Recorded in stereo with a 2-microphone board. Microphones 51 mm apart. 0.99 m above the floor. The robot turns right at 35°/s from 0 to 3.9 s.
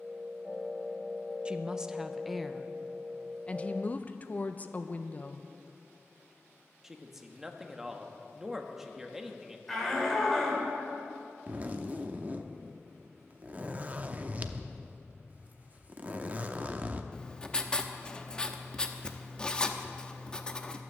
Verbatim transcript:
She must have air, and he moved towards a window. She could see nothing at all, nor could she hear anything.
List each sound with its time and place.
1.4 s a woman speaking: 35° right, 0.6 m; by 5.5 s 55° left, 0.6 m
6.8 s a man speaking: 5° right (ahead or behind), 1.2 m
9.7 s a shout: 5° left (ahead or behind), 3.5 m
11.5 s a zipper: 30° right (ahead or behind), 0.7 m
17.1 s writing: 20° left (ahead or behind), 0.8 m